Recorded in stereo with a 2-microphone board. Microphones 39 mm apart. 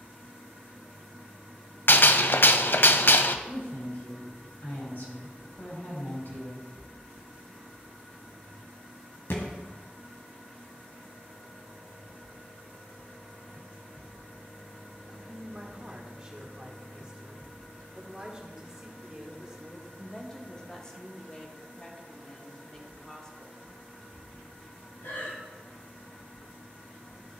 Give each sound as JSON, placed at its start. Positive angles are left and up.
{"t": 1.9, "sound": "a gunshot", "side_deg": 60, "distance_m": 0.5}
{"t": 3.5, "sound": "a woman speaking", "side_deg": 65, "distance_m": 4.0}
{"t": 9.3, "sound": "a thud", "side_deg": 80, "distance_m": 1.8}
{"t": 15.1, "sound": "a man speaking", "side_deg": -20, "distance_m": 1.7}
{"t": 20.0, "sound": "a woman speaking", "side_deg": 20, "distance_m": 1.4}
{"t": 25.0, "sound": "breathing", "side_deg": 70, "distance_m": 4.0}